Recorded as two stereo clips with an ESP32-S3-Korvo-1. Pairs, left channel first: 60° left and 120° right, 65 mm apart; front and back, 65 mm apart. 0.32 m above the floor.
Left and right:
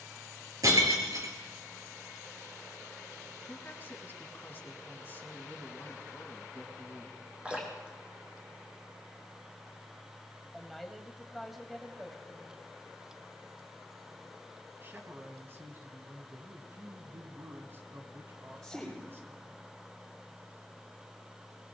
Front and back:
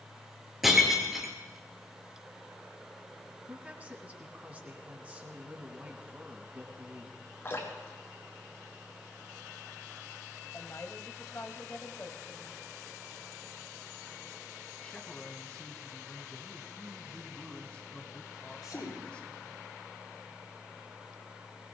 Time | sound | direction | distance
0.6 | breaking glass | 95° right | 3.5 m
3.5 | a woman speaking | 110° left | 3.5 m
7.5 | dripping | 50° right | 5 m
10.5 | a woman speaking | 30° right | 1.7 m
14.8 | a man speaking | 75° right | 2.5 m
18.6 | a man speaking | 30° right | 9 m